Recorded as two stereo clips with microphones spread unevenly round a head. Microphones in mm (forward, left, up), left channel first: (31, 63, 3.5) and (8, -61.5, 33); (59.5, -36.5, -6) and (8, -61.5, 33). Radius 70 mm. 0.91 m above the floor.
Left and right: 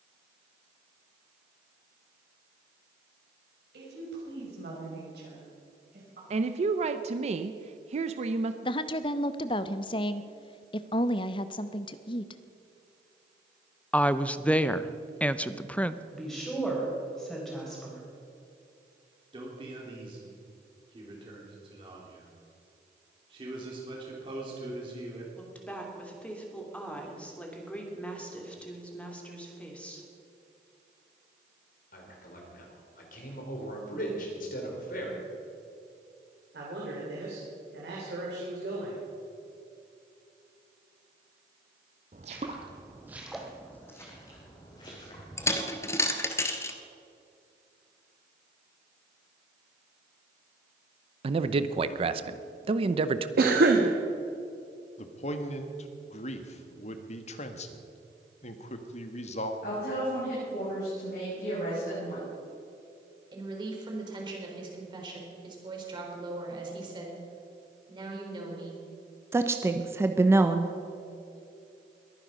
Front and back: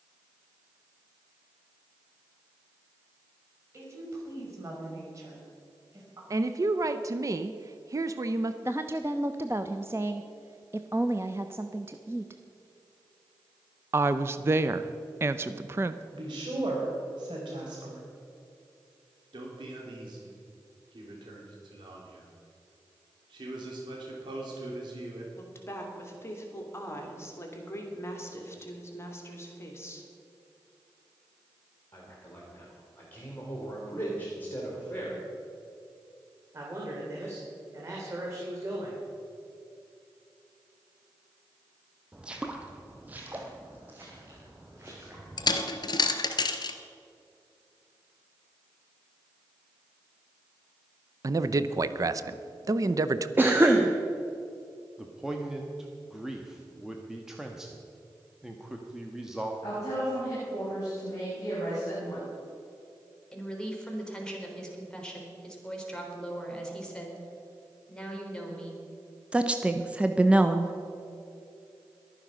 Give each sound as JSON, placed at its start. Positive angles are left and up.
{"t": 3.7, "sound": "a woman speaking", "azimuth_deg": -115, "distance_m": 6.0}
{"t": 6.3, "sound": "a woman speaking", "azimuth_deg": -95, "distance_m": 0.6}
{"t": 8.6, "sound": "a woman speaking", "azimuth_deg": 125, "distance_m": 0.7}
{"t": 13.9, "sound": "a woman speaking", "azimuth_deg": 115, "distance_m": 0.5}
{"t": 16.1, "sound": "a woman speaking", "azimuth_deg": 165, "distance_m": 4.0}
{"t": 19.3, "sound": "a man speaking", "azimuth_deg": -160, "distance_m": 3.5}
{"t": 25.4, "sound": "a woman speaking", "azimuth_deg": 0, "distance_m": 3.0}
{"t": 31.9, "sound": "a man speaking", "azimuth_deg": 85, "distance_m": 3.5}
{"t": 36.5, "sound": "a man speaking", "azimuth_deg": -115, "distance_m": 3.0}
{"t": 42.1, "sound": "footsteps", "azimuth_deg": -110, "distance_m": 1.7}
{"t": 45.4, "sound": "a dropped coin", "azimuth_deg": 0, "distance_m": 1.1}
{"t": 51.2, "sound": "a man speaking", "azimuth_deg": -105, "distance_m": 0.7}
{"t": 53.4, "sound": "a cough", "azimuth_deg": -90, "distance_m": 1.2}
{"t": 55.0, "sound": "a man speaking", "azimuth_deg": 110, "distance_m": 1.3}
{"t": 59.6, "sound": "a woman speaking", "azimuth_deg": 70, "distance_m": 6.0}
{"t": 63.3, "sound": "a woman speaking", "azimuth_deg": -45, "distance_m": 4.0}
{"t": 69.3, "sound": "a woman speaking", "azimuth_deg": -25, "distance_m": 0.8}